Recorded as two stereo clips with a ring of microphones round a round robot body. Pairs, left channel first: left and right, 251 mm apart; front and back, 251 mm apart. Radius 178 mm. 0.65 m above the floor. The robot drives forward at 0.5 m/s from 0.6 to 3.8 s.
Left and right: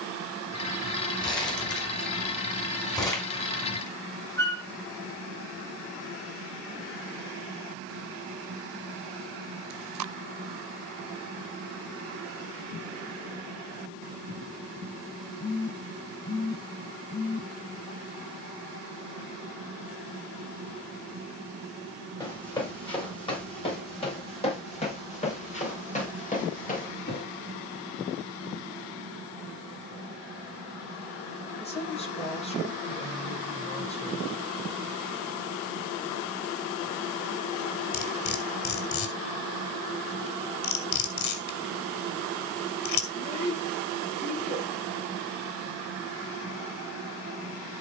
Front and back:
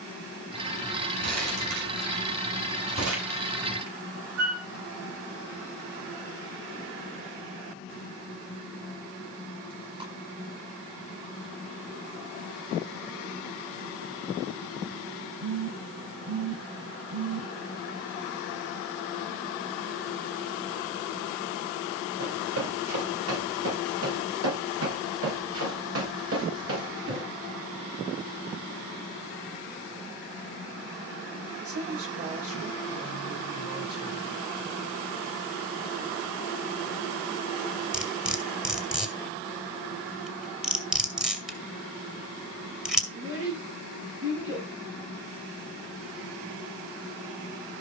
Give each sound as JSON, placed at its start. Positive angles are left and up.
{"t": 1.2, "sound": "crumpling", "azimuth_deg": 165, "distance_m": 5.0}
{"t": 4.4, "sound": "a flute", "azimuth_deg": 165, "distance_m": 6.5}
{"t": 9.7, "sound": "chewing", "azimuth_deg": -100, "distance_m": 0.5}
{"t": 15.4, "sound": "a phone buzzing", "azimuth_deg": 160, "distance_m": 9.5}
{"t": 22.2, "sound": "running footsteps", "azimuth_deg": 160, "distance_m": 7.5}
{"t": 27.1, "sound": "a thud", "azimuth_deg": 140, "distance_m": 5.0}
{"t": 31.6, "sound": "a man speaking", "azimuth_deg": 155, "distance_m": 3.5}
{"t": 37.9, "sound": "cutlery clinking", "azimuth_deg": 90, "distance_m": 2.0}
{"t": 43.1, "sound": "a child speaking", "azimuth_deg": 145, "distance_m": 3.5}